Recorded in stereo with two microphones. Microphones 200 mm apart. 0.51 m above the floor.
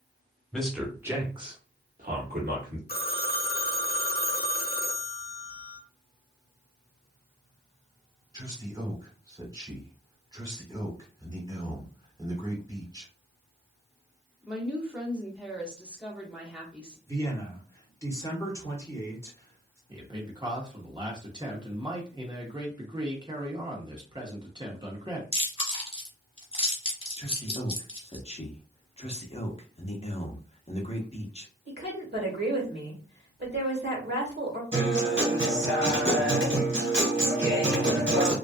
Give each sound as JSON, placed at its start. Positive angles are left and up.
{"t": 0.5, "sound": "a man speaking", "side_deg": 5, "distance_m": 1.1}
{"t": 2.9, "sound": "a phone ringing", "side_deg": 50, "distance_m": 0.7}
{"t": 8.3, "sound": "a man speaking", "side_deg": -20, "distance_m": 1.3}
{"t": 14.4, "sound": "a woman speaking", "side_deg": -5, "distance_m": 1.1}
{"t": 17.1, "sound": "a man speaking", "side_deg": 15, "distance_m": 1.1}
{"t": 19.9, "sound": "a man speaking", "side_deg": -20, "distance_m": 0.7}
{"t": 25.3, "sound": "chewing", "side_deg": 30, "distance_m": 1.0}
{"t": 27.2, "sound": "a man speaking", "side_deg": 30, "distance_m": 0.7}
{"t": 31.7, "sound": "a woman speaking", "side_deg": -60, "distance_m": 1.4}
{"t": 34.7, "sound": "a guitar", "side_deg": -65, "distance_m": 1.6}